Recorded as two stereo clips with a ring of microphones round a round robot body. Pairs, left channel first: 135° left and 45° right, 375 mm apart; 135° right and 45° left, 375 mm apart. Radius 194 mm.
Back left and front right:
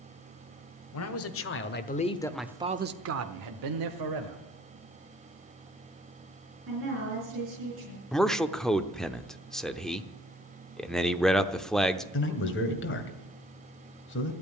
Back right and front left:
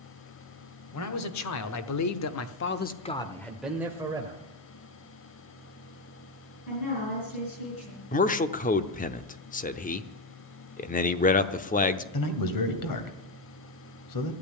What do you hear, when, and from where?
0.9 s a man speaking: straight behind, 1.8 m; by 4.4 s 30° right, 1.8 m
6.7 s a woman speaking: 100° right, 6 m
8.1 s a man speaking: 140° right, 0.8 m
12.1 s a man speaking: 165° right, 2 m